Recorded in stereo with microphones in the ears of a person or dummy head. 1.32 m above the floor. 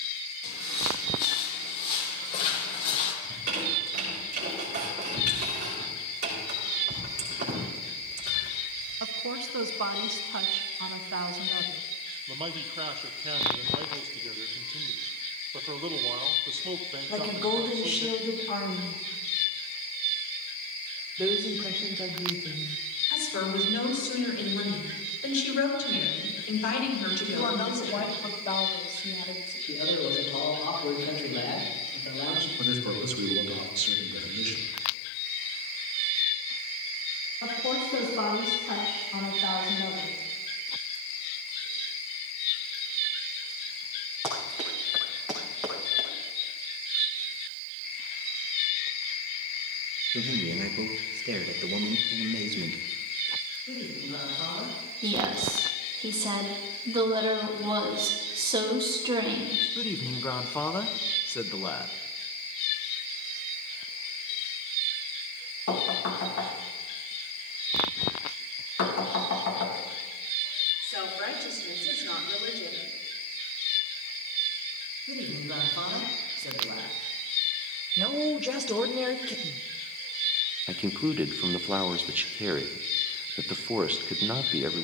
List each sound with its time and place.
0.4 s footsteps: 65° left (ahead or behind), 3 m; by 3.1 s 45° left (ahead or behind), 3 m
3.2 s a squeak: 45° right (ahead or behind), 2.5 m
9.0 s a woman speaking: 75° right (ahead or behind), 1.1 m
12.3 s a man speaking: 30° right (ahead or behind), 0.7 m
17.1 s a woman speaking: 30° left (ahead or behind), 2 m
21.2 s a woman speaking: 10° right (ahead or behind), 1.3 m
23.1 s a woman speaking: 75° left (ahead or behind), 6.5 m
27.3 s a woman speaking: 50° left (ahead or behind), 2.5 m
29.7 s a man speaking: 85° left, 7 m
32.6 s a man speaking: 80° right, 1.9 m
37.4 s a woman speaking: 70° left (ahead or behind), 3 m
44.2 s running footsteps: 10° right (ahead or behind), 2.5 m; by 46.1 s centre (ahead or behind), 4 m
50.1 s a man speaking: 50° right (ahead or behind), 1.0 m
53.7 s a man speaking: 55° left (ahead or behind), 5.5 m
55.0 s a woman speaking: 25° right (ahead or behind), 1.4 m
59.8 s a man speaking: 10° left (ahead or behind), 0.7 m
65.7 s knocking: 80° left, 2 m
70.8 s a woman speaking: 80° left, 3 m
75.1 s a man speaking: 70° right (ahead or behind), 1.7 m
78.0 s a woman speaking: centre (ahead or behind), 0.6 m
80.7 s a man speaking: 5° right (ahead or behind), 0.6 m